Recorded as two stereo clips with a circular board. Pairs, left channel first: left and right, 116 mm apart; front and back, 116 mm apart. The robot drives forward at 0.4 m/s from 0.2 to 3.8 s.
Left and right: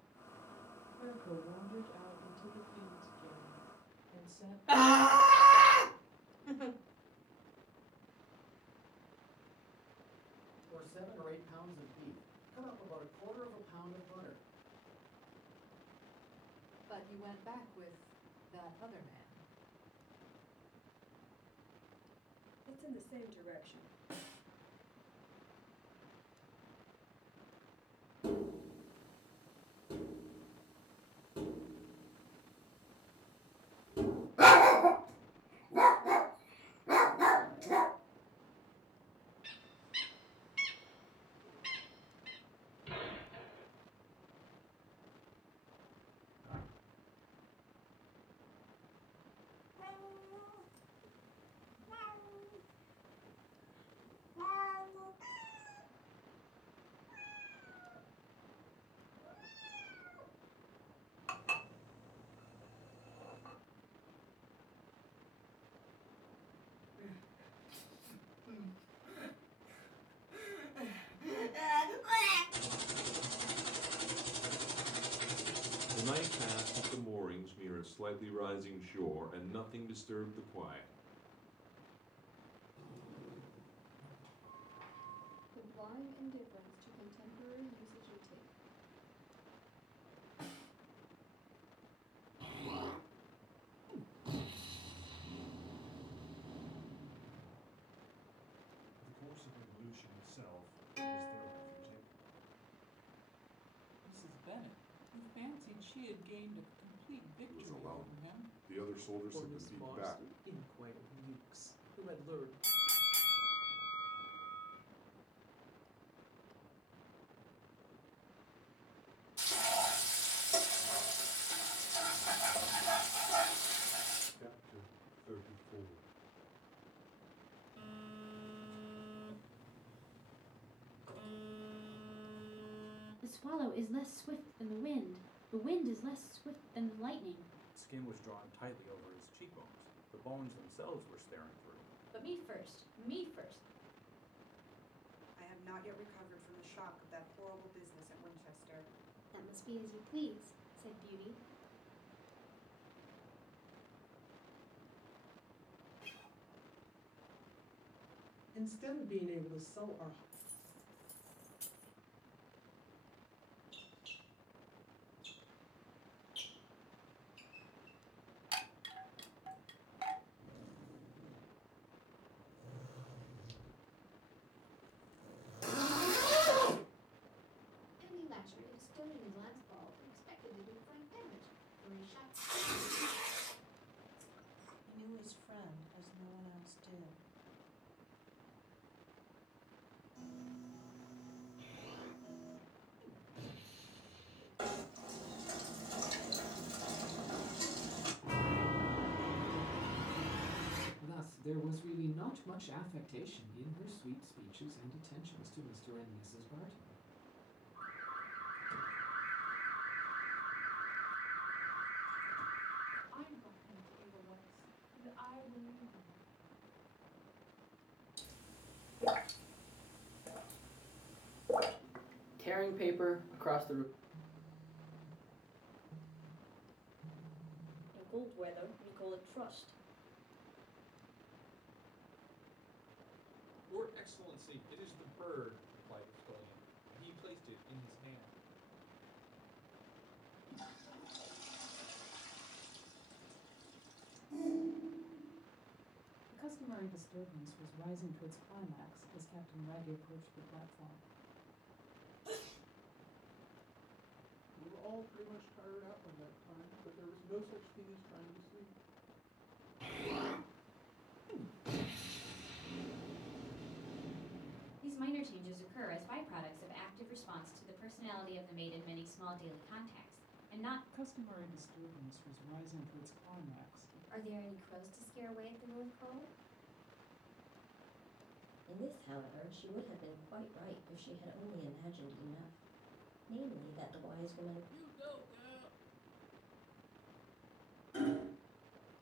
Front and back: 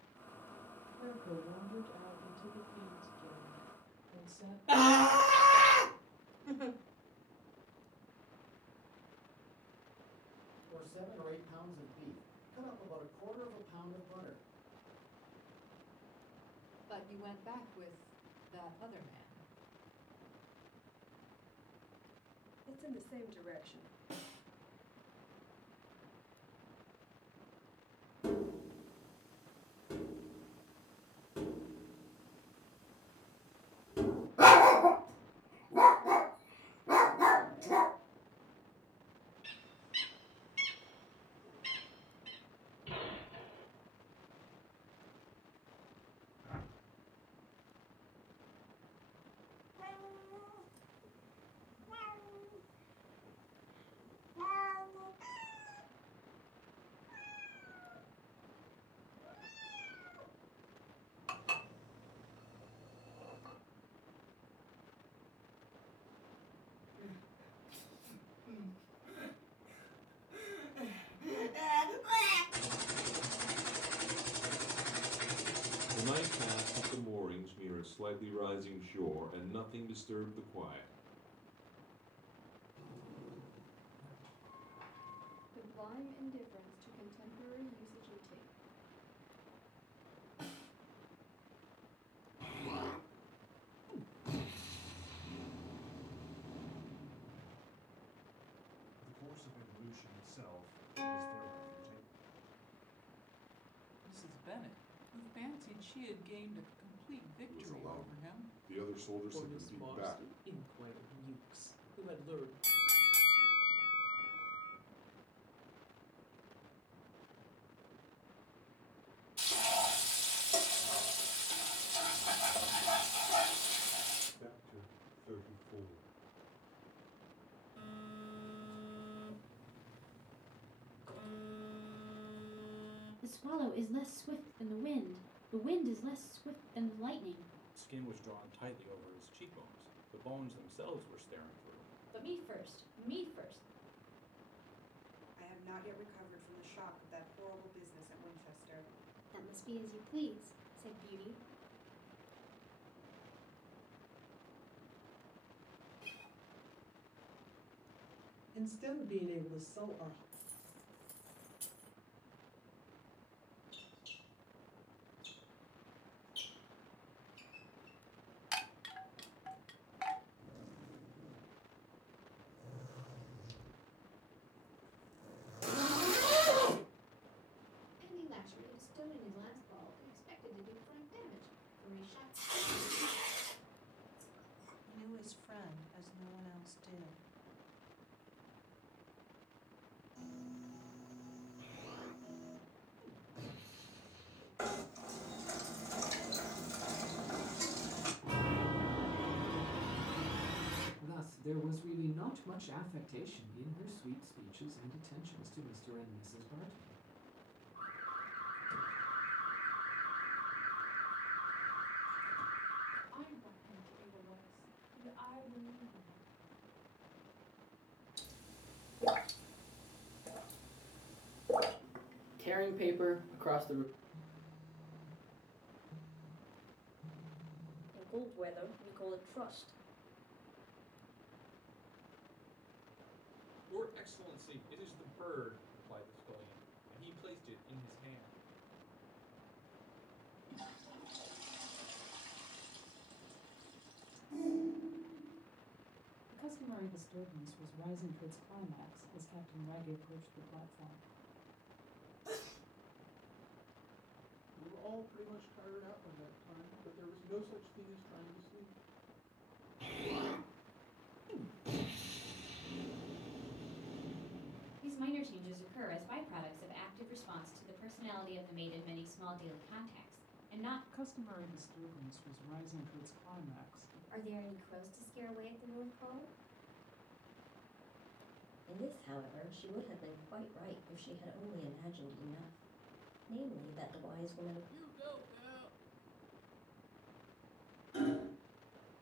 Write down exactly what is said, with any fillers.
Ergo wandered out into the fields again and sat ah! Or seven or eight pounds of beef. Cut up about a quarter of a pound of butter. But you went back with that other man. It's in the same direction. The night passed at the moorings near a slightly rising shore, and nothing disturbed the quiet. Sublime indifference to contemporary usage of tape. The course of evolution itself is therapeutic. Missus Bennet, who fancied she had gained a complete victory over him. The other soldiers had been beaten back. Inquired Nukes, who had lured. Chapter thirty-four. The swallow is less swift than the wind. The wind is less swift than lightning. Skin was drawn tightly over his cheekbones. The bones themselves were staring through. But me first. Me first. I have not yet recovered from the shock of that horrible business at Winchester. That must be as you please, said Beauty. Instead of being able to sew our there was really not much affectation in her sweet speeches and attentions to Mister and Missus Barton. I want him to be the worst, but I believe him. Tearing paper across the room. In cold weather, we call it frost. Your Excellency, it is the bird, replied the scullion, and he placed it in his hand. The customary disturbance was rising to its climax as Captain Wragge approached the platform. We were all pretty much tired out by that time, but there was no such thing as trying to sleep. Minor changes occur as byproducts of active response to the personality of the mate in many small daily contacts, and not customary disturbance was rising to its climax. Are there any crows to scare away at the North Pole? In this, however, she would have been quite right if she had only imagined enough, namely that the wise woman of you don't know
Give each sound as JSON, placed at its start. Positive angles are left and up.
{"t": 1.0, "sound": "a woman speaking", "azimuth_deg": -175, "distance_m": 1.8}
{"t": 4.7, "sound": "a scream", "azimuth_deg": -170, "distance_m": 1.3}
{"t": 6.5, "sound": "a giggle", "azimuth_deg": 155, "distance_m": 0.6}
{"t": 10.7, "sound": "a man speaking", "azimuth_deg": 175, "distance_m": 2.0}
{"t": 16.8, "sound": "a woman speaking", "azimuth_deg": -165, "distance_m": 1.3}
{"t": 22.7, "sound": "a woman speaking", "azimuth_deg": -95, "distance_m": 0.8}
{"t": 24.1, "sound": "a snare drum", "azimuth_deg": -160, "distance_m": 0.7}
{"t": 28.2, "sound": "tapping", "azimuth_deg": -90, "distance_m": 1.0}
{"t": 34.4, "sound": "a dog barking", "azimuth_deg": 15, "distance_m": 1.2}
{"t": 39.4, "sound": "a bird", "azimuth_deg": -175, "distance_m": 1.0}
{"t": 42.9, "sound": "a gunshot", "azimuth_deg": 180, "distance_m": 1.8}
{"t": 46.4, "sound": "a whoosh", "azimuth_deg": -85, "distance_m": 0.6}
{"t": 49.8, "sound": "a cat meowing", "azimuth_deg": 75, "distance_m": 0.8}
{"t": 55.2, "sound": "a cat meowing", "azimuth_deg": -95, "distance_m": 1.1}
{"t": 61.3, "sound": "dishes clattering", "azimuth_deg": 150, "distance_m": 0.7}
{"t": 67.0, "sound": "crying", "azimuth_deg": -175, "distance_m": 1.2}
{"t": 72.5, "sound": "typing on a keyboard", "azimuth_deg": -110, "distance_m": 1.7}
{"t": 75.9, "sound": "a man speaking", "azimuth_deg": 180, "distance_m": 0.6}
{"t": 82.8, "sound": "a sliding door", "azimuth_deg": -135, "distance_m": 1.6}
{"t": 85.5, "sound": "a woman speaking", "azimuth_deg": -75, "distance_m": 0.5}
{"t": 90.4, "sound": "a snare drum", "azimuth_deg": 175, "distance_m": 3.0}
{"t": 92.4, "sound": "an explosion", "azimuth_deg": -60, "distance_m": 0.5}
{"t": 99.0, "sound": "a man speaking", "azimuth_deg": -120, "distance_m": 1.0}
{"t": 101.0, "sound": "a guitar", "azimuth_deg": 170, "distance_m": 1.8}
{"t": 104.1, "sound": "a woman speaking", "azimuth_deg": -90, "distance_m": 0.7}
{"t": 107.5, "sound": "a man speaking", "azimuth_deg": -160, "distance_m": 0.7}
{"t": 109.3, "sound": "a woman speaking", "azimuth_deg": -145, "distance_m": 0.6}
{"t": 112.6, "sound": "a bell", "azimuth_deg": 145, "distance_m": 1.6}
{"t": 119.4, "sound": "frying", "azimuth_deg": 150, "distance_m": 2.5}
{"t": 124.4, "sound": "a man speaking", "azimuth_deg": 165, "distance_m": 1.7}
{"t": 127.8, "sound": "a phone buzzing", "azimuth_deg": -135, "distance_m": 1.1}
{"t": 133.2, "sound": "a woman speaking", "azimuth_deg": -170, "distance_m": 0.6}
{"t": 137.8, "sound": "a man speaking", "azimuth_deg": 155, "distance_m": 0.5}
{"t": 142.1, "sound": "a woman speaking", "azimuth_deg": 180, "distance_m": 1.6}
{"t": 145.4, "sound": "a woman speaking", "azimuth_deg": 180, "distance_m": 1.4}
{"t": 149.3, "sound": "a woman speaking", "azimuth_deg": -135, "distance_m": 0.7}
{"t": 156.0, "sound": "a guitar", "azimuth_deg": 165, "distance_m": 0.7}
{"t": 158.5, "sound": "a woman speaking", "azimuth_deg": 170, "distance_m": 2.5}
{"t": 160.3, "sound": "keys jangling", "azimuth_deg": 150, "distance_m": 1.1}
{"t": 163.7, "sound": "a squeak", "azimuth_deg": -170, "distance_m": 1.0}
{"t": 168.5, "sound": "a chime", "azimuth_deg": -95, "distance_m": 0.6}
{"t": 170.4, "sound": "a zipper", "azimuth_deg": -120, "distance_m": 0.7}
{"t": 175.6, "sound": "a zipper", "azimuth_deg": 140, "distance_m": 0.7}
{"t": 178.0, "sound": "a woman speaking", "azimuth_deg": -175, "distance_m": 2.5}
{"t": 182.3, "sound": "tearing paper", "azimuth_deg": -175, "distance_m": 2.5}
{"t": 184.9, "sound": "a woman speaking", "azimuth_deg": -90, "distance_m": 0.6}
{"t": 190.2, "sound": "a piano", "azimuth_deg": -170, "distance_m": 1.5}
{"t": 191.6, "sound": "an explosion", "azimuth_deg": -115, "distance_m": 0.7}
{"t": 194.6, "sound": "knocking", "azimuth_deg": -120, "distance_m": 1.1}
{"t": 198.2, "sound": "a chime", "azimuth_deg": -150, "distance_m": 2.0}
{"t": 201.0, "sound": "a man speaking", "azimuth_deg": 140, "distance_m": 1.0}
{"t": 207.8, "sound": "an alarm", "azimuth_deg": 165, "distance_m": 1.9}
{"t": 213.1, "sound": "a woman speaking", "azimuth_deg": 180, "distance_m": 2.0}
{"t": 218.2, "sound": "a pop", "azimuth_deg": -150, "distance_m": 1.1}
{"t": 221.8, "sound": "tearing paper", "azimuth_deg": 170, "distance_m": 0.6}
{"t": 223.9, "sound": "a phone buzzing", "azimuth_deg": 110, "distance_m": 1.1}
{"t": 227.9, "sound": "a woman speaking", "azimuth_deg": -120, "distance_m": 1.0}
{"t": 233.7, "sound": "a man speaking", "azimuth_deg": -145, "distance_m": 1.0}
{"t": 240.5, "sound": "a toilet flushing", "azimuth_deg": 140, "distance_m": 0.8}
{"t": 244.3, "sound": "a shout", "azimuth_deg": 180, "distance_m": 2.0}
{"t": 246.3, "sound": "a woman speaking", "azimuth_deg": 150, "distance_m": 2.0}
{"t": 252.2, "sound": "a sneeze", "azimuth_deg": -120, "distance_m": 0.8}
{"t": 254.6, "sound": "a man speaking", "azimuth_deg": 160, "distance_m": 1.6}
{"t": 259.8, "sound": "an explosion", "azimuth_deg": -175, "distance_m": 0.8}
{"t": 264.8, "sound": "a woman speaking", "azimuth_deg": 160, "distance_m": 1.4}
{"t": 270.9, "sound": "a woman speaking", "azimuth_deg": -100, "distance_m": 1.0}
{"t": 274.1, "sound": "a woman speaking", "azimuth_deg": 180, "distance_m": 1.7}
{"t": 278.7, "sound": "a woman speaking", "azimuth_deg": -120, "distance_m": 1.0}
{"t": 284.7, "sound": "a child speaking", "azimuth_deg": 125, "distance_m": 0.7}
{"t": 287.9, "sound": "hammering", "azimuth_deg": 160, "distance_m": 2.5}